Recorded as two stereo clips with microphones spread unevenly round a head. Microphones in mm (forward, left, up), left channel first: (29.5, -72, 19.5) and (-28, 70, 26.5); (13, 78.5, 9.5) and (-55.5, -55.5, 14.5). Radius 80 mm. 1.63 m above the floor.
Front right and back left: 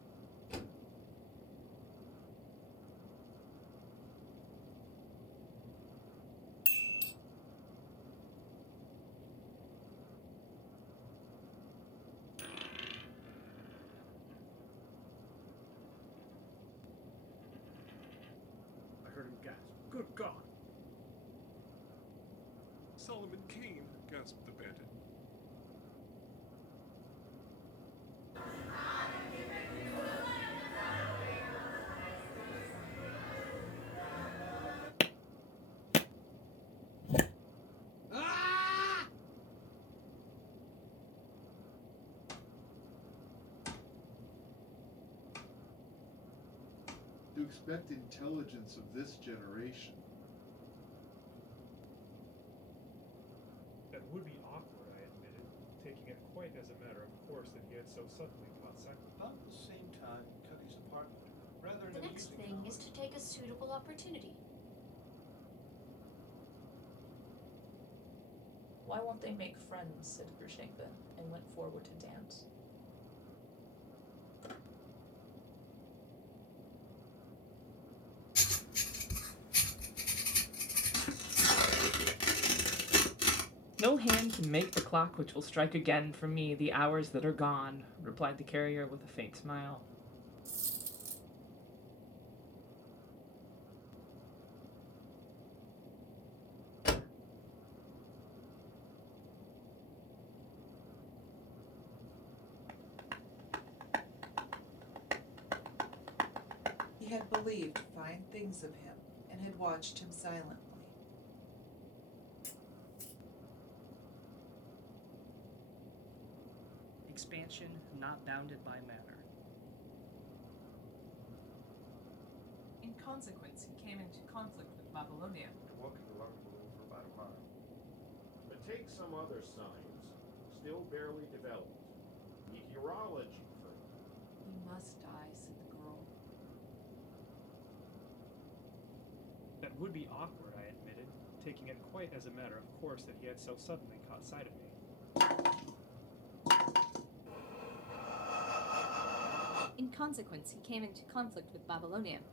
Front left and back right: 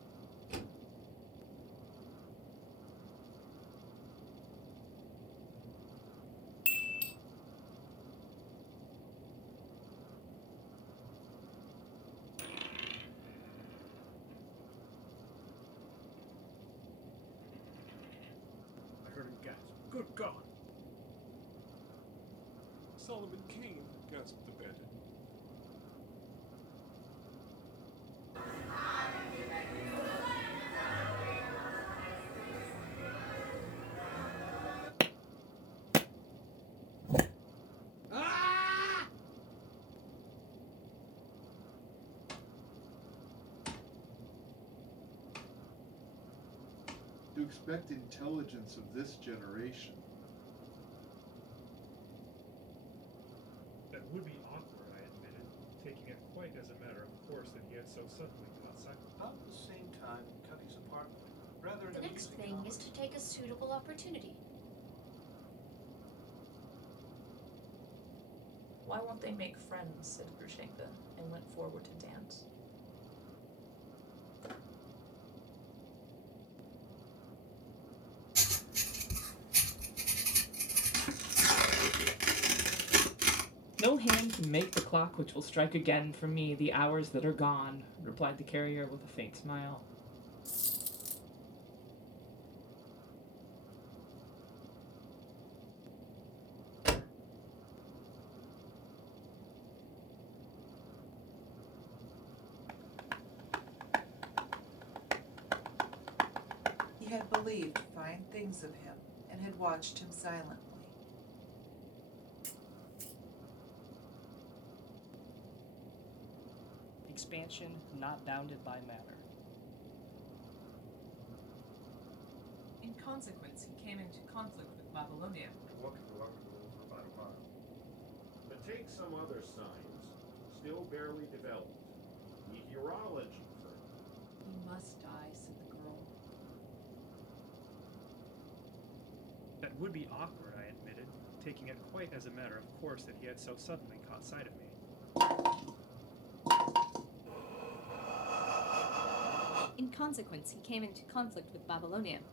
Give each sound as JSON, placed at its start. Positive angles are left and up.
{"t": 0.5, "sound": "a door slam", "azimuth_deg": -150, "distance_m": 4.0}
{"t": 6.7, "sound": "a chime", "azimuth_deg": -15, "distance_m": 0.7}
{"t": 12.4, "sound": "a dropped coin", "azimuth_deg": -165, "distance_m": 2.0}
{"t": 19.0, "sound": "a man speaking", "azimuth_deg": -155, "distance_m": 2.5}
{"t": 23.0, "sound": "a man speaking", "azimuth_deg": -55, "distance_m": 0.7}
{"t": 28.4, "sound": "singing", "azimuth_deg": -125, "distance_m": 3.5}
{"t": 35.0, "sound": "a clap", "azimuth_deg": -60, "distance_m": 0.6}
{"t": 38.1, "sound": "a scream", "azimuth_deg": -110, "distance_m": 1.6}
{"t": 42.3, "sound": "an alarm clock", "azimuth_deg": -20, "distance_m": 0.7}
{"t": 47.4, "sound": "a man speaking", "azimuth_deg": -100, "distance_m": 3.0}
{"t": 53.9, "sound": "a man speaking", "azimuth_deg": -150, "distance_m": 4.5}
{"t": 59.0, "sound": "a man speaking", "azimuth_deg": -120, "distance_m": 2.5}
{"t": 61.9, "sound": "a woman speaking", "azimuth_deg": -140, "distance_m": 4.5}
{"t": 68.8, "sound": "a woman speaking", "azimuth_deg": -125, "distance_m": 2.5}
{"t": 74.4, "sound": "a squeak", "azimuth_deg": -40, "distance_m": 1.4}
{"t": 78.3, "sound": "writing", "azimuth_deg": -95, "distance_m": 2.5}
{"t": 80.9, "sound": "tearing paper", "azimuth_deg": -125, "distance_m": 1.6}
{"t": 83.8, "sound": "a woman speaking", "azimuth_deg": 20, "distance_m": 0.7}
{"t": 90.5, "sound": "a dropped coin", "azimuth_deg": 150, "distance_m": 0.9}
{"t": 96.8, "sound": "a door slam", "azimuth_deg": -100, "distance_m": 3.0}
{"t": 102.7, "sound": "tapping", "azimuth_deg": 180, "distance_m": 1.0}
{"t": 107.0, "sound": "a woman speaking", "azimuth_deg": -120, "distance_m": 2.5}
{"t": 112.4, "sound": "a camera shutter", "azimuth_deg": -135, "distance_m": 4.0}
{"t": 117.1, "sound": "a man speaking", "azimuth_deg": 115, "distance_m": 0.6}
{"t": 122.8, "sound": "a woman speaking", "azimuth_deg": -140, "distance_m": 4.5}
{"t": 125.7, "sound": "a man speaking", "azimuth_deg": -135, "distance_m": 3.0}
{"t": 128.5, "sound": "a man speaking", "azimuth_deg": -135, "distance_m": 1.9}
{"t": 134.4, "sound": "a woman speaking", "azimuth_deg": -140, "distance_m": 4.5}
{"t": 139.6, "sound": "a man speaking", "azimuth_deg": -120, "distance_m": 0.9}
{"t": 145.2, "sound": "knocking", "azimuth_deg": -60, "distance_m": 0.6}
{"t": 147.3, "sound": "breathing", "azimuth_deg": -95, "distance_m": 1.2}
{"t": 149.8, "sound": "a woman speaking", "azimuth_deg": 80, "distance_m": 0.5}